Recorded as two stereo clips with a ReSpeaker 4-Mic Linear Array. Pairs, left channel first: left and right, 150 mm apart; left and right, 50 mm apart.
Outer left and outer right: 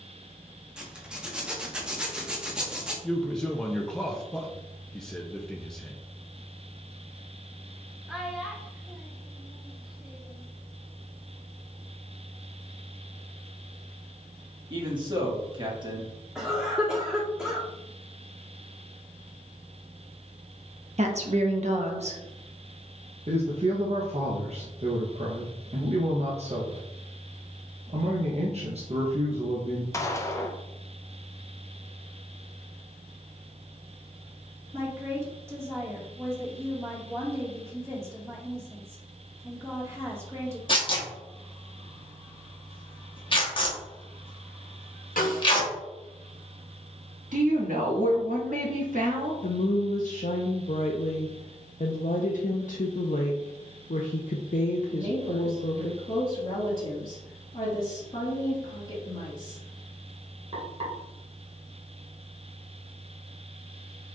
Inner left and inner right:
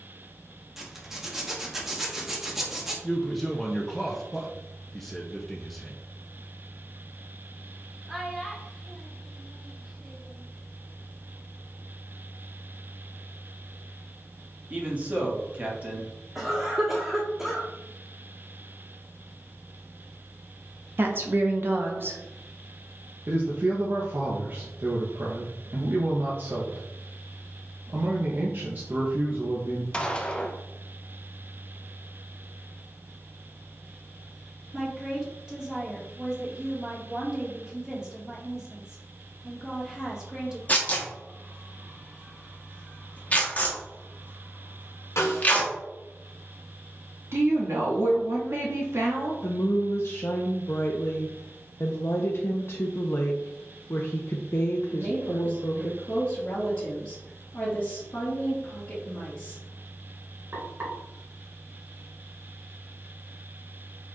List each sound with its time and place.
0.8 s a zipper: 5° right (ahead or behind), 1.0 m
3.0 s a man speaking: 5° left (ahead or behind), 0.5 m
8.1 s a child speaking: 5° right (ahead or behind), 0.7 m
14.7 s a man speaking: 30° right (ahead or behind), 1.4 m
16.4 s a cough: 5° right (ahead or behind), 2 m
21.0 s a woman speaking: 50° right (ahead or behind), 0.8 m
23.3 s a man speaking: 45° right (ahead or behind), 0.7 m
29.9 s a gunshot: 20° left (ahead or behind), 0.6 m
34.7 s a woman speaking: 15° right (ahead or behind), 1.7 m
40.7 s tearing paper: 35° left (ahead or behind), 1.0 m
45.2 s a snare drum: 70° left (ahead or behind), 1.1 m
47.3 s a woman speaking: 65° right (ahead or behind), 1.5 m
49.4 s a woman speaking: 60° left (ahead or behind), 0.6 m
54.9 s a woman speaking: 30° left (ahead or behind), 1.6 m
60.5 s frying: 50° right (ahead or behind), 2.5 m